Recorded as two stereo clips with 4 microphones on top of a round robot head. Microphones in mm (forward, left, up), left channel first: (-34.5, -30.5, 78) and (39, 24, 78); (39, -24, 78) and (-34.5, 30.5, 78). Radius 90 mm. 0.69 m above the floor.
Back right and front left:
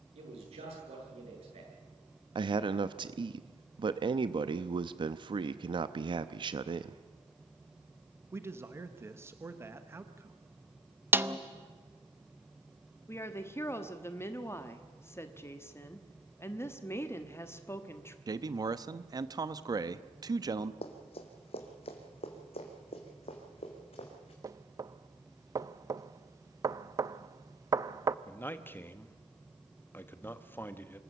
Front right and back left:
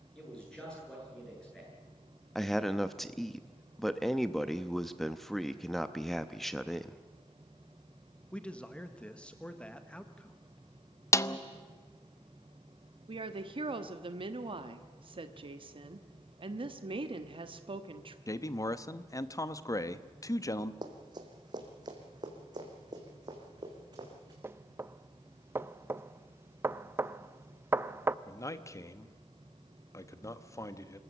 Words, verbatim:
It was just what he'd expected. I had enough to eat, but anybody who has been free cannot be happy shut in. We desire this or that outcome. We are the heroes of the Minuai, said Jason, and this maiden has spoken true. J B Morrison and Thomas Gray, two gentlemen. When night came, I could not find it yet.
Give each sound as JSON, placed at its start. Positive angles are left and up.
{"t": 0.1, "sound": "a man speaking", "azimuth_deg": 45, "distance_m": 9.5}
{"t": 2.4, "sound": "a man speaking", "azimuth_deg": 50, "distance_m": 0.7}
{"t": 8.3, "sound": "a man speaking", "azimuth_deg": 25, "distance_m": 1.2}
{"t": 11.1, "sound": "a snare drum", "azimuth_deg": -15, "distance_m": 0.8}
{"t": 13.1, "sound": "a woman speaking", "azimuth_deg": 155, "distance_m": 1.2}
{"t": 18.3, "sound": "a man speaking", "azimuth_deg": 5, "distance_m": 1.0}
{"t": 20.8, "sound": "running footsteps", "azimuth_deg": -170, "distance_m": 1.8}
{"t": 24.4, "sound": "knocking", "azimuth_deg": 85, "distance_m": 0.6}
{"t": 28.2, "sound": "a man speaking", "azimuth_deg": -80, "distance_m": 1.2}